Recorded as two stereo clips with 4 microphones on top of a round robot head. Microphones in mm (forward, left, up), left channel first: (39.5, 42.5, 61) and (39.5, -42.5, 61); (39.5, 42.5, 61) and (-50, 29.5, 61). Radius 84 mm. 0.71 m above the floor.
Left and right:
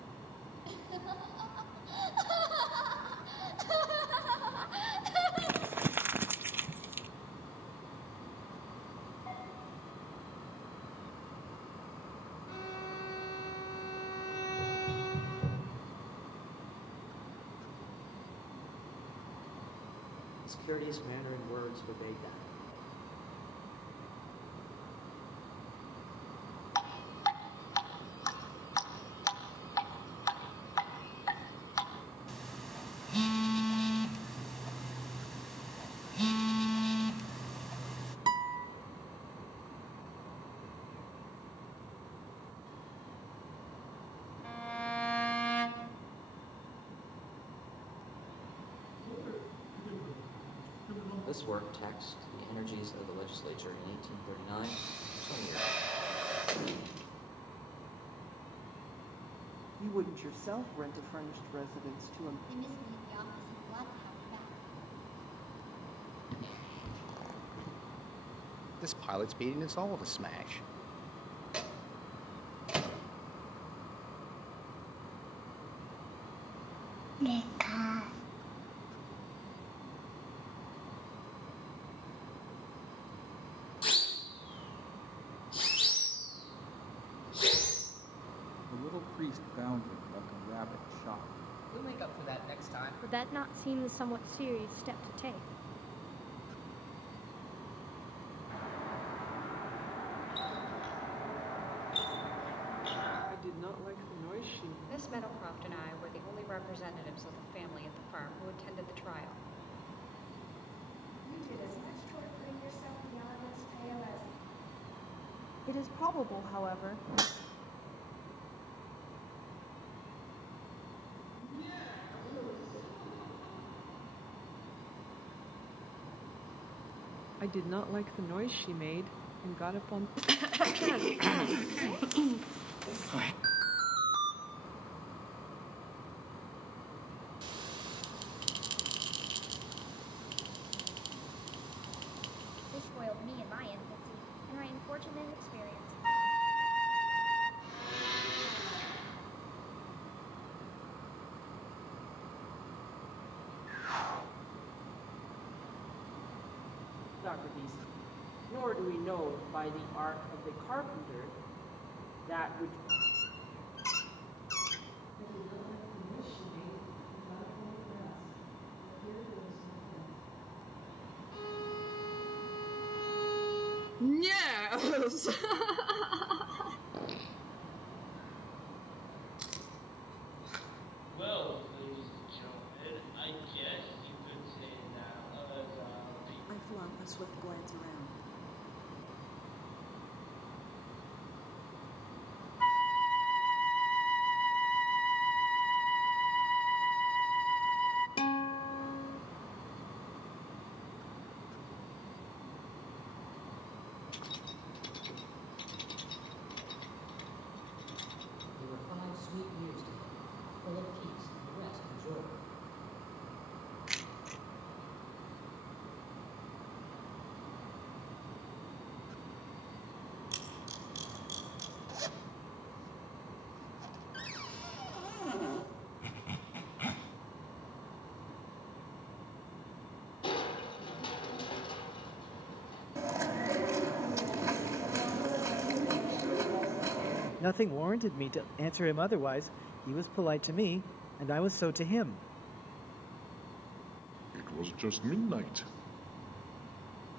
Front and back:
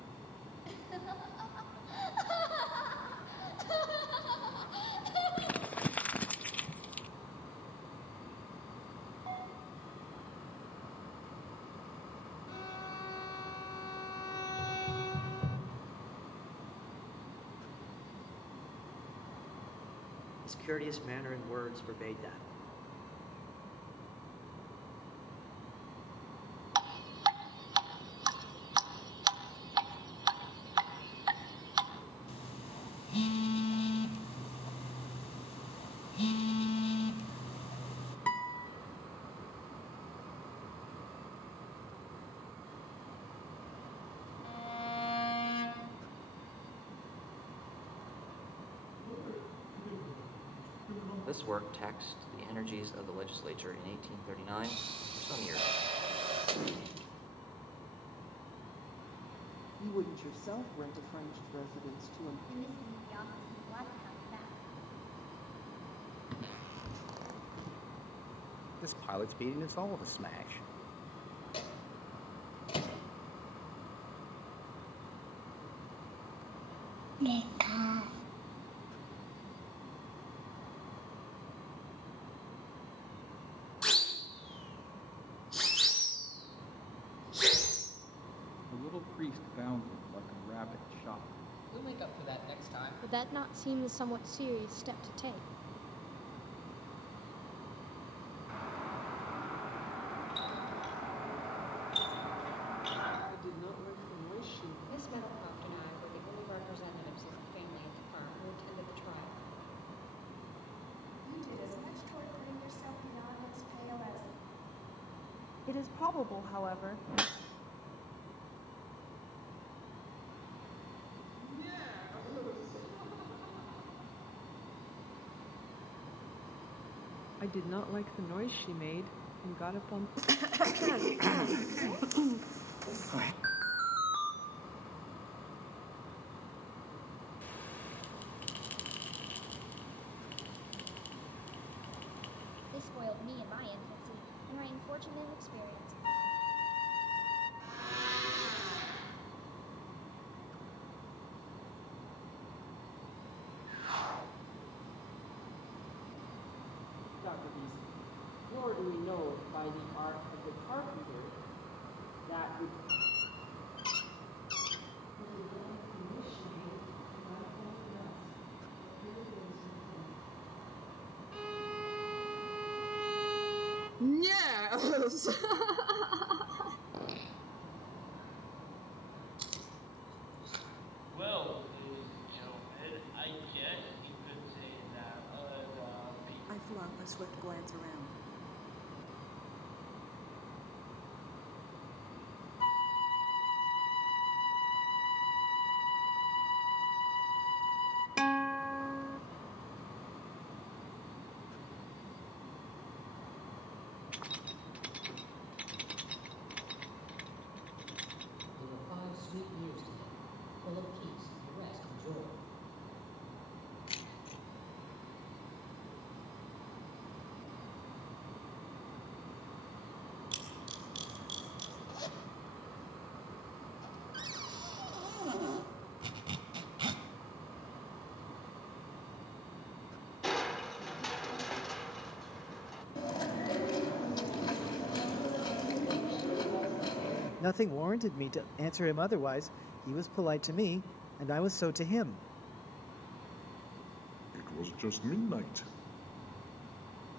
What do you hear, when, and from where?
0.7 s laughter: 80° right, 5.5 m; by 5.7 s 10° left, 2.5 m
5.4 s crumpling: 50° right, 0.6 m
9.3 s a bell: 160° left, 7 m
12.5 s a violin: 50° left, 2.5 m
14.6 s knocking: 150° left, 9 m
20.4 s a man speaking: 85° left, 2.5 m
26.8 s dripping: 150° left, 1.0 m
32.3 s a phone buzzing: 5° left, 1.1 m
38.3 s a guitar: 70° right, 2.5 m
44.4 s a violin: 20° left, 3 m
49.0 s a man speaking: 70° left, 7.5 m
51.2 s a man speaking: 115° left, 2.5 m
54.6 s a pop: 170° right, 3 m
59.8 s a woman speaking: 35° right, 1.3 m
62.5 s a woman speaking: 95° right, 5.5 m
66.3 s footsteps: 110° left, 1.0 m; by 67.8 s 155° left, 1.8 m
68.8 s a man speaking: 20° right, 0.7 m
71.5 s a microwave: 10° right, 3 m
77.2 s a child speaking: 175° right, 0.6 m
83.8 s a siren: 90° left, 8 m; by 87.8 s 100° left, 10 m
88.7 s a man speaking: 65° right, 1.7 m
91.7 s a man speaking: 40° left, 3.5 m
93.0 s a woman speaking: 155° right, 0.7 m
98.5 s a doorbell: 105° left, 9.5 m
103.3 s a woman speaking: 25° right, 2.5 m
104.9 s a woman speaking: 15° left, 4 m
111.2 s a woman speaking: 145° left, 6.5 m
115.7 s a woman speaking: 55° left, 1.4 m
117.1 s a whoosh: 100° right, 1.4 m
121.3 s laughter: 135° left, 3.5 m
127.4 s a woman speaking: 40° right, 0.8 m
130.2 s throat clearing: 160° right, 1.1 m
133.4 s an alarm: 105° right, 2.5 m
137.4 s a bell: 65° right, 1.0 m
142.7 s a woman speaking: 165° right, 1.7 m
146.0 s a flute: 10° left, 1.1 m
147.6 s a blender: 130° left, 6.5 m
153.7 s a whoosh: 175° left, 7 m
157.2 s a man speaking: 20° left, 3 m
162.9 s a squeak: 40° left, 1.1 m
165.2 s a woman speaking: 120° left, 9.5 m
171.3 s a violin: 110° left, 1.2 m
174.0 s laughter: 175° right, 0.6 m
176.9 s breathing: 135° left, 10 m
179.4 s chewing: 170° right, 2.5 m
181.1 s laughter: 130° left, 6.5 m
186.5 s a woman speaking: 135° left, 2 m
192.6 s a flute: 15° left, 1.3 m
198.2 s a guitar: 105° left, 0.8 m
204.1 s keys jangling: 115° left, 1.5 m
208.6 s a man speaking: 135° right, 4 m
213.9 s keys jangling: 5° right, 1.1 m
220.3 s a camera shutter: 145° right, 3 m
221.9 s a zipper: 45° right, 1.3 m
224.1 s a cupboard door: 165° left, 2.5 m
226.0 s a zipper: 160° left, 1.1 m
230.2 s crushing: 95° left, 1.4 m
232.9 s chewing: 40° right, 3.5 m
237.4 s a man speaking: 45° left, 0.5 m
244.3 s a man speaking: 30° right, 1.3 m
246.0 s an explosion: 140° left, 7.5 m